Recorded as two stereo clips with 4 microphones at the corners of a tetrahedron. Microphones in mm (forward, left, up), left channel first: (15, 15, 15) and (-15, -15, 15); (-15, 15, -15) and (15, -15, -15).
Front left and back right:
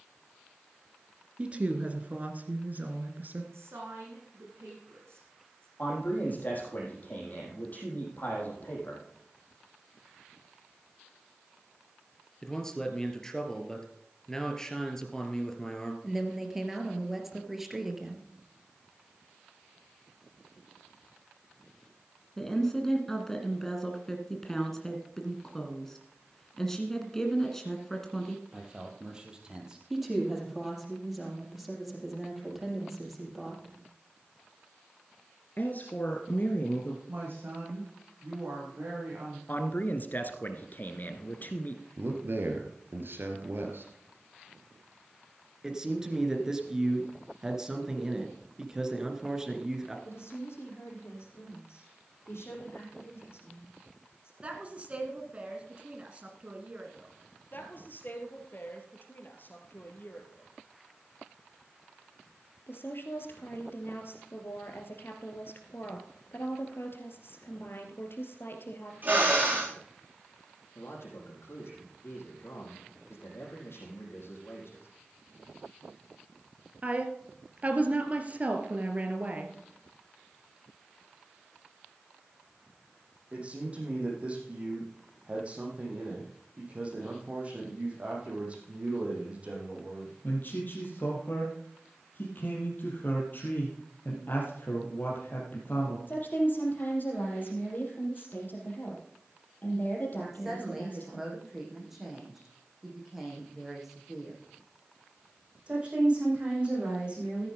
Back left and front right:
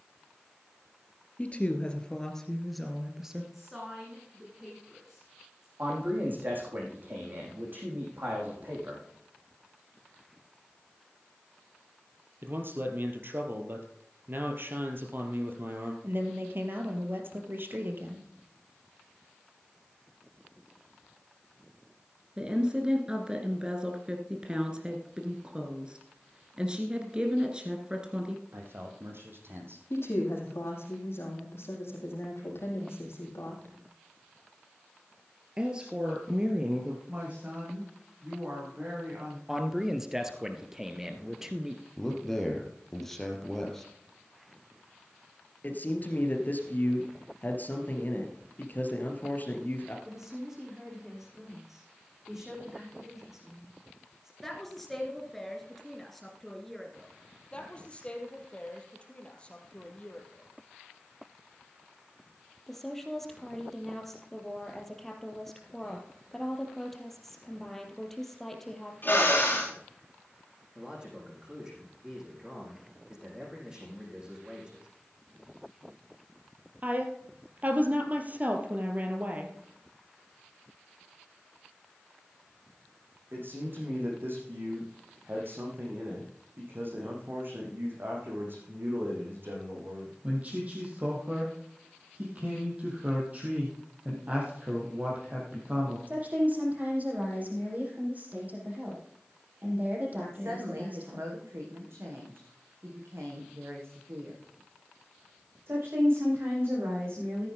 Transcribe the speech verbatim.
He too has a philosophy of his own, Episode. Sign the papers. On Brian's desk when he came in were two neat piles of paper. It once led me into trouble, but now it shines upon me with my arm. And then when they came out on the wet, slippery street again. The incident of the embezzled fifty pounds had been closed, and she had given a check for twenty. I felt Mercer's tense. He too has a philosophy of his own at the service of his natural tendencies, he thought. As for Marion, who... My son, you are very un... On Brian's desk when he came in were two neat... Look there, in the southwest. It seemed to me that this view had something in it, because the unfortunate youth... But as soon as he heard his words, he showed an active interest in me. That was the state of affairs between us up to a year ago. That was the state of affairs between us up to a year ago. The Socialist Party denounced the war as a capitalist quarrel, but all the protests combined were too slight to have... The logical conclusion, easily drawn, is that every machine reduces wages. I, I was not myself when I ran away. It seemed to me that this view had something in it, because the unfortunate youth afterwards mutilated his genital organ. When Chichi saw her, he came to her tree and asked her what had become of her. Such things sometimes arise merely from the state of the health, and there the doctor... Suddenly his mode of treatment changed. He became very severe. Such things sometimes arise merely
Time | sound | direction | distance
1.4 | a woman speaking | 175° left | 2 m
3.5 | a woman speaking | 125° right | 8.5 m
5.8 | a man speaking | straight ahead | 5 m
12.4 | a man speaking | 30° right | 2 m
16.0 | a woman speaking | 50° right | 2.5 m
22.4 | a woman speaking | 20° right | 1.8 m
28.5 | a man speaking | 65° right | 3.5 m
29.9 | a woman speaking | 140° left | 4.5 m
35.6 | a woman speaking | 20° left | 1.5 m
37.1 | a woman speaking | 100° right | 7 m
39.5 | a man speaking | 35° left | 1.6 m
42.0 | a man speaking | 140° right | 3 m
45.6 | a man speaking | 155° left | 2 m
50.0 | a woman speaking | 40° left | 5 m
54.4 | a woman speaking | 140° right | 1.7 m
57.5 | a woman speaking | 80° left | 2.5 m
62.7 | a woman speaking | 55° left | 2.5 m
69.0 | a drill | straight behind | 4 m
70.8 | a man speaking | 30° left | 5.5 m
76.8 | a woman speaking | 85° right | 2 m
83.3 | a man speaking | 75° right | 5 m
90.2 | a man speaking | 10° left | 3.5 m
96.1 | a woman speaking | 5° left | 5 m
100.3 | a woman speaking | 50° right | 6.5 m
105.7 | a woman speaking | 70° right | 7.5 m